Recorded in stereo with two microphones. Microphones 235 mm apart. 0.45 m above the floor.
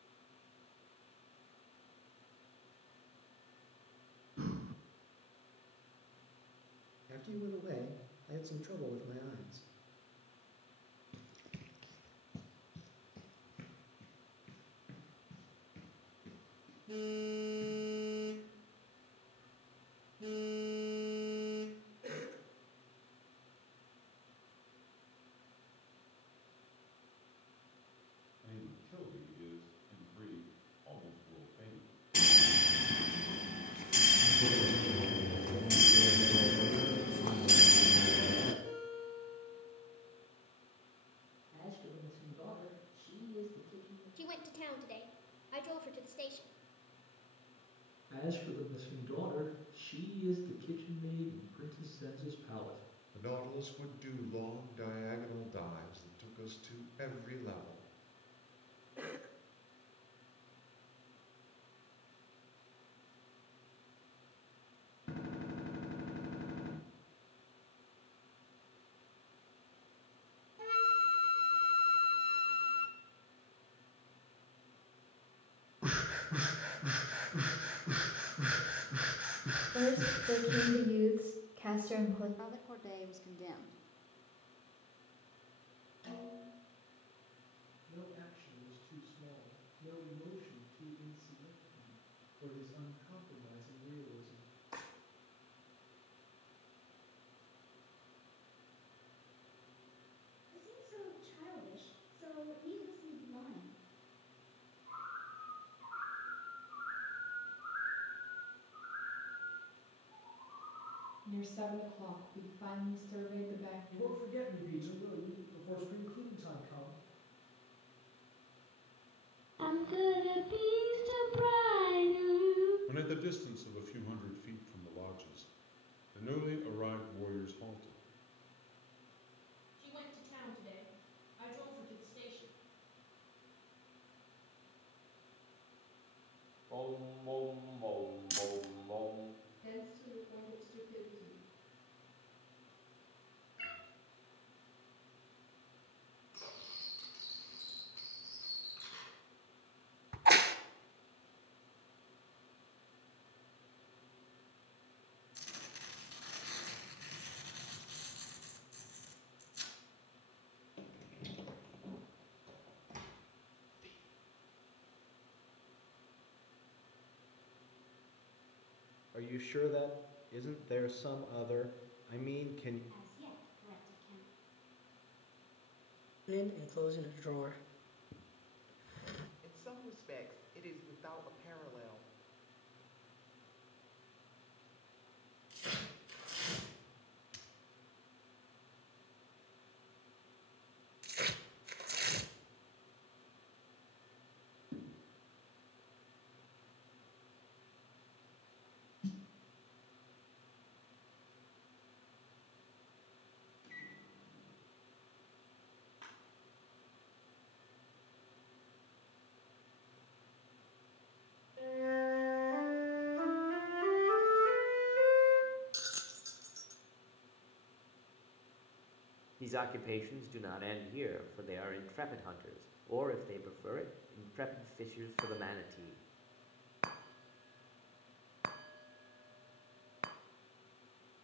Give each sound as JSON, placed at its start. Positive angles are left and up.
{"t": 4.4, "sound": "breathing", "side_deg": -65, "distance_m": 0.6}
{"t": 7.1, "sound": "a man speaking", "side_deg": -50, "distance_m": 1.5}
{"t": 11.1, "sound": "running footsteps", "side_deg": -60, "distance_m": 0.8}
{"t": 16.9, "sound": "a phone buzzing", "side_deg": -20, "distance_m": 1.1}
{"t": 22.0, "sound": "a cough", "side_deg": -40, "distance_m": 1.5}
{"t": 28.4, "sound": "a man speaking", "side_deg": 5, "distance_m": 2.5}
{"t": 32.1, "sound": "a bell", "side_deg": 35, "distance_m": 1.1}
{"t": 38.6, "sound": "a guitar", "side_deg": -35, "distance_m": 4.0}
{"t": 41.5, "sound": "a man speaking", "side_deg": -15, "distance_m": 6.0}
{"t": 44.2, "sound": "a woman speaking", "side_deg": 35, "distance_m": 1.2}
{"t": 48.1, "sound": "a man speaking", "side_deg": 60, "distance_m": 4.0}
{"t": 53.1, "sound": "a man speaking", "side_deg": 50, "distance_m": 1.7}
{"t": 59.0, "sound": "a cough", "side_deg": -10, "distance_m": 0.8}
{"t": 65.1, "sound": "a gunshot", "side_deg": 60, "distance_m": 1.7}
{"t": 70.6, "sound": "a flute", "side_deg": -40, "distance_m": 0.7}
{"t": 75.8, "sound": "breathing", "side_deg": -5, "distance_m": 1.7}
{"t": 79.7, "sound": "a woman speaking", "side_deg": -10, "distance_m": 2.5}
{"t": 82.4, "sound": "a woman speaking", "side_deg": 15, "distance_m": 1.1}
{"t": 86.0, "sound": "a snare drum", "side_deg": 60, "distance_m": 5.0}
{"t": 87.9, "sound": "a man speaking", "side_deg": -40, "distance_m": 6.5}
{"t": 94.7, "sound": "a drawer", "side_deg": -15, "distance_m": 5.0}
{"t": 100.5, "sound": "a woman speaking", "side_deg": 0, "distance_m": 6.0}
{"t": 104.8, "sound": "a bird", "side_deg": 5, "distance_m": 4.5}
{"t": 111.2, "sound": "a woman speaking", "side_deg": 15, "distance_m": 6.5}
{"t": 113.9, "sound": "a man speaking", "side_deg": 65, "distance_m": 2.0}
{"t": 119.6, "sound": "singing", "side_deg": -25, "distance_m": 0.8}
{"t": 122.9, "sound": "a man speaking", "side_deg": 40, "distance_m": 1.5}
{"t": 129.8, "sound": "a woman speaking", "side_deg": 20, "distance_m": 7.5}
{"t": 136.7, "sound": "singing", "side_deg": -15, "distance_m": 2.5}
{"t": 138.3, "sound": "crumpling", "side_deg": -70, "distance_m": 0.8}
{"t": 139.6, "sound": "a woman speaking", "side_deg": 60, "distance_m": 6.5}
{"t": 143.6, "sound": "a cat meowing", "side_deg": 75, "distance_m": 1.8}
{"t": 146.3, "sound": "cutlery clinking", "side_deg": 10, "distance_m": 3.5}
{"t": 150.1, "sound": "a crack", "side_deg": -45, "distance_m": 0.6}
{"t": 155.3, "sound": "tearing paper", "side_deg": 75, "distance_m": 1.3}
{"t": 160.8, "sound": "footsteps", "side_deg": 60, "distance_m": 0.7}
{"t": 163.7, "sound": "whispering", "side_deg": 30, "distance_m": 1.1}
{"t": 169.1, "sound": "a man speaking", "side_deg": 50, "distance_m": 1.1}
{"t": 172.9, "sound": "a woman speaking", "side_deg": -25, "distance_m": 3.5}
{"t": 176.3, "sound": "a drawer", "side_deg": 55, "distance_m": 0.6}
{"t": 179.4, "sound": "a woman speaking", "side_deg": 5, "distance_m": 1.8}
{"t": 185.5, "sound": "tearing paper", "side_deg": -65, "distance_m": 2.5}
{"t": 187.3, "sound": "a dropped coin", "side_deg": 70, "distance_m": 1.5}
{"t": 191.0, "sound": "tearing paper", "side_deg": -45, "distance_m": 0.5}
{"t": 194.7, "sound": "a thud", "side_deg": -80, "distance_m": 1.1}
{"t": 199.0, "sound": "a snare drum", "side_deg": 75, "distance_m": 1.2}
{"t": 203.6, "sound": "a microwave", "side_deg": 45, "distance_m": 2.0}
{"t": 206.0, "sound": "crushing", "side_deg": -30, "distance_m": 6.5}
{"t": 211.6, "sound": "a flute", "side_deg": -60, "distance_m": 2.0}
{"t": 215.7, "sound": "a bell", "side_deg": -10, "distance_m": 0.7}
{"t": 219.4, "sound": "a man speaking", "side_deg": -10, "distance_m": 1.0}
{"t": 225.2, "sound": "a chime", "side_deg": -45, "distance_m": 0.5}